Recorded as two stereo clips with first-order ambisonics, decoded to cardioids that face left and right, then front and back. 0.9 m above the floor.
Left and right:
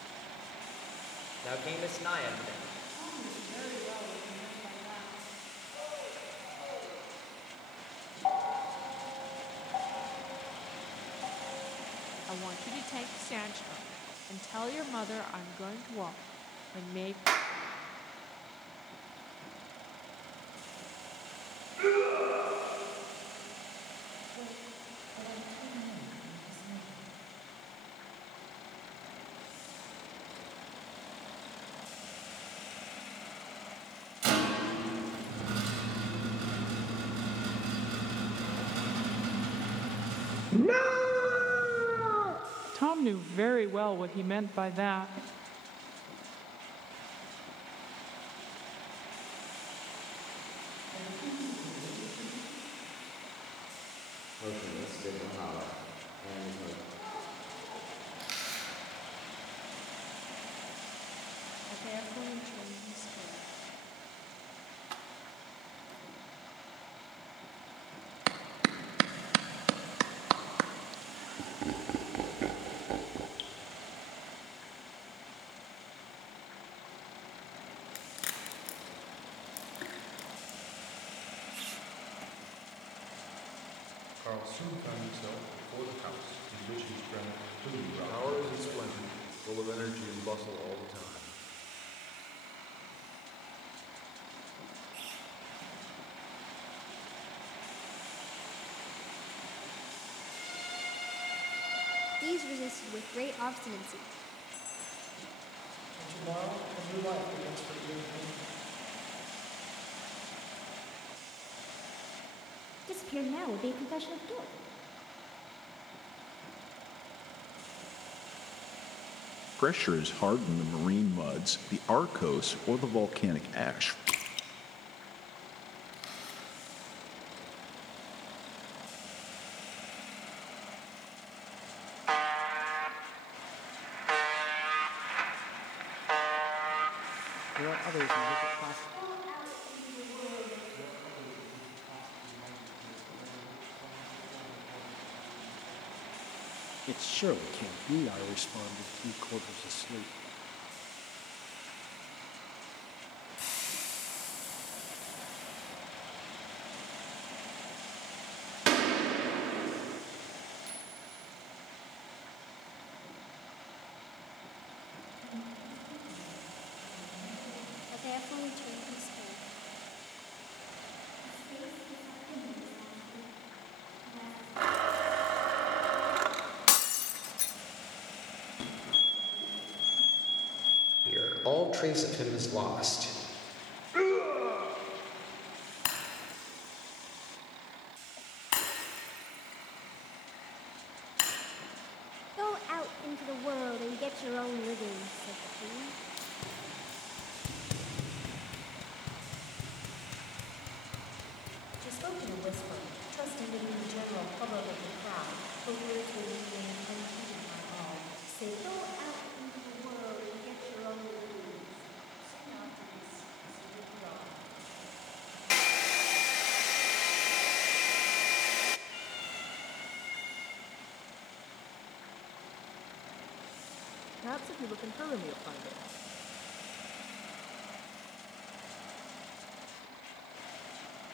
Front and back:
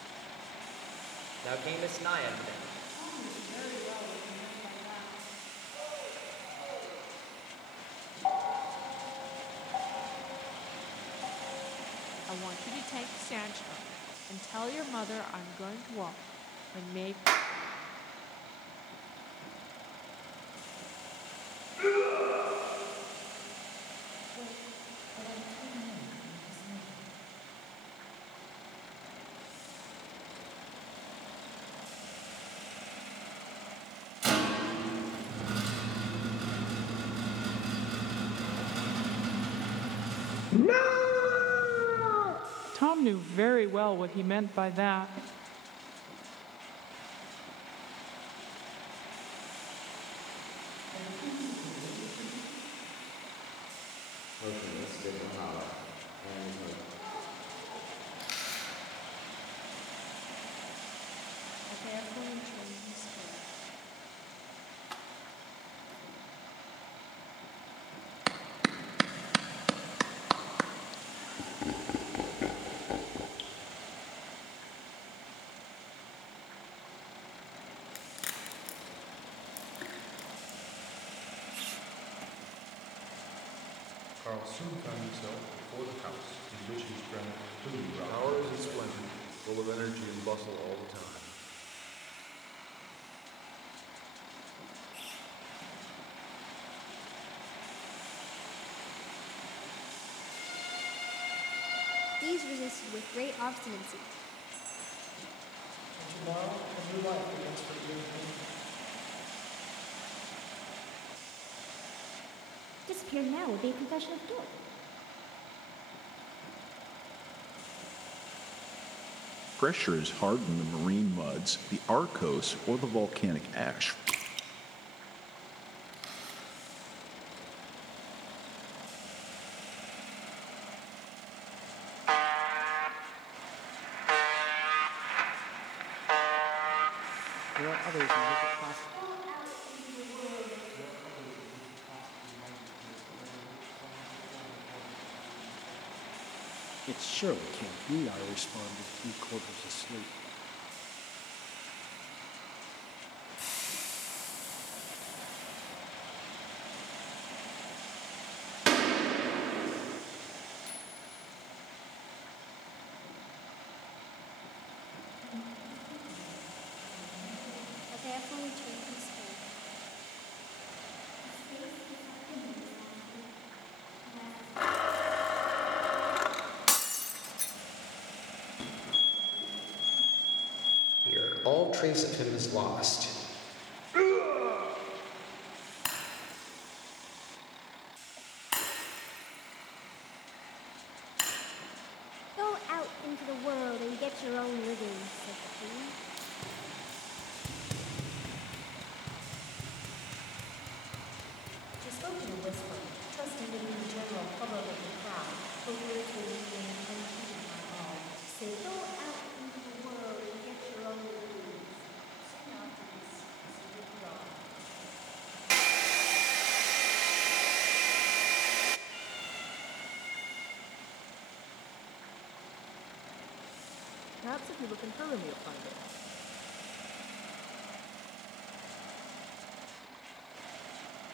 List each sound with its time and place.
1.4 s a man speaking: 160° left, 2.5 m
2.9 s a woman speaking: 25° right, 5.5 m
5.7 s a bird: 125° left, 4.5 m
8.2 s a bell: 40° left, 5 m
12.2 s a woman speaking: 25° left, 0.7 m
17.3 s a clap: 145° right, 1.5 m
21.8 s a scream: 75° right, 9 m
24.3 s a woman speaking: 90° right, 4 m
34.2 s a rattle: 120° right, 6 m
40.5 s a scream: 10° right, 0.5 m
42.8 s a woman speaking: 150° right, 0.5 m
45.2 s a snare drum: 130° right, 1.8 m
50.9 s a man speaking: 145° right, 6.5 m
54.4 s a man speaking: 20° left, 2.5 m
56.8 s a child speaking: 40° left, 9 m
58.2 s a camera shutter: 30° right, 9 m
61.7 s a woman speaking: 30° left, 1.9 m
64.9 s keys jangling: 90° right, 1.5 m
68.3 s a clap: 105° right, 0.9 m
70.9 s laughter: 50° right, 1.3 m
73.4 s dripping: 65° left, 1.8 m
78.0 s a crack: 55° left, 3 m
81.5 s a squeak: 150° right, 0.8 m
84.2 s a man speaking: 110° right, 4.5 m
88.1 s a man speaking: 170° left, 2.5 m
94.9 s a squeak: 80° right, 3 m
100.2 s a violin: 10° left, 8 m
102.2 s a woman speaking: 10° right, 0.7 m
104.5 s a bell: 130° left, 5 m
106.0 s a woman speaking: 25° right, 4.5 m
112.9 s a woman speaking: straight behind, 1.1 m
119.6 s a man speaking: 95° left, 0.5 m
124.1 s a splash: 115° left, 1.1 m
125.9 s a camera shutter: 140° left, 6 m
132.1 s a buzzer: 155° right, 1.3 m
137.6 s a man speaking: 120° left, 0.7 m
138.9 s a woman speaking: 155° left, 8.5 m
140.7 s a man speaking: 100° right, 5 m
146.9 s a man speaking: 60° left, 0.9 m
153.4 s a hiss: 60° left, 6.5 m
158.7 s a gunshot: 125° right, 1.5 m
160.7 s a clink: 45° right, 5.5 m
165.2 s a woman speaking: 50° left, 6.5 m
167.9 s a woman speaking: 95° left, 2 m
171.2 s a woman speaking: 40° right, 9.5 m
174.6 s a blender: 60° right, 1.5 m
176.7 s breaking glass: 80° left, 0.8 m
178.6 s a fire alarm: 65° left, 3.5 m
181.1 s a man speaking: 5° left, 3 m
183.9 s a scream: straight behind, 1.1 m
185.8 s breaking glass: 80° left, 3.5 m
192.4 s a woman speaking: 5° left, 0.6 m
196.2 s tape being pulled: 95° left, 4 m
201.8 s a woman speaking: 65° left, 3.5 m
208.6 s a woman speaking: 65° right, 2.5 m
212.2 s a woman speaking: 95° right, 5.5 m
215.5 s a hair dryer: 140° left, 0.6 m
218.9 s a cat meowing: 75° left, 4.5 m
224.2 s a woman speaking: 30° left, 0.9 m